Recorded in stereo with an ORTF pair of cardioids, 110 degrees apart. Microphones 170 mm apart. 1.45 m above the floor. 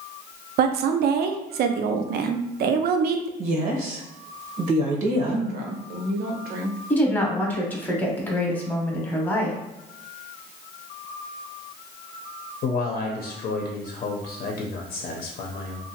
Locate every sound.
0.6 s a woman speaking: 65° right, 0.5 m
3.4 s a woman speaking: 55° right, 0.9 m
5.2 s a woman speaking: 70° right, 1.0 m
6.9 s a woman speaking: 10° left, 0.9 m
12.6 s a man speaking: 55° left, 0.7 m